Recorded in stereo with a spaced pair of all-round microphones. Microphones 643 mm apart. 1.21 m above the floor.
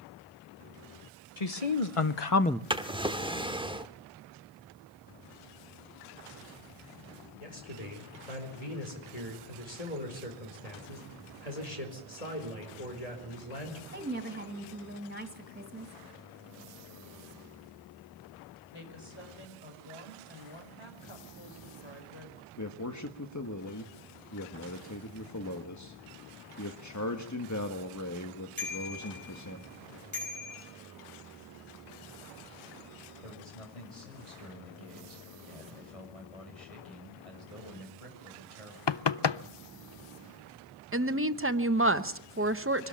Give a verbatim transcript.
She seems uncommon. Yesterday, Planet Venus appeared under similar circumstances as a ship's sidelight or Japanese lantern. I've never had anything really nice for Christmas. Make a stuffing of one and one half cupfuls of fried bread. We have worshipped with the lily. We have meditated with the lotus. We have charged in battle array with the rose and chrysanthemum. There was nothing sinister in my gaze, yet I felt my body shaking as though in a grip of a terrible. In the meantime, you must, for a short time,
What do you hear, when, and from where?
1.4 s a man speaking: 75° left (ahead or behind), 1.8 m; by 2.6 s 5° right (ahead or behind), 0.6 m
2.7 s a drawer: 10° right (ahead or behind), 1.0 m
7.4 s a man speaking: 85° left, 5 m
13.9 s a woman speaking: 15° right (ahead or behind), 2.5 m
18.7 s a woman speaking: 50° left (ahead or behind), 5 m
22.6 s a man speaking: 30° left (ahead or behind), 1.4 m
28.6 s a bicycle bell: 90° left, 10 m
33.2 s a man speaking: 65° left (ahead or behind), 6.5 m
38.9 s knocking: 45° left (ahead or behind), 0.6 m
40.9 s a woman speaking: 20° right (ahead or behind), 1.0 m